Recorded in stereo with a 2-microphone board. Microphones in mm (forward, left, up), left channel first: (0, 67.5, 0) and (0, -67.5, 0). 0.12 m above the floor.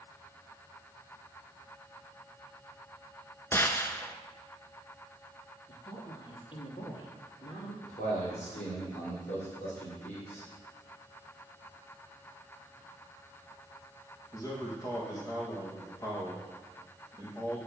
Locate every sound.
3.5 s a gunshot: 20° left (ahead or behind), 0.7 m
5.7 s a woman speaking: 45° left (ahead or behind), 3 m
7.8 s a man speaking: 65° left (ahead or behind), 5 m
14.3 s a man speaking: 25° left (ahead or behind), 4 m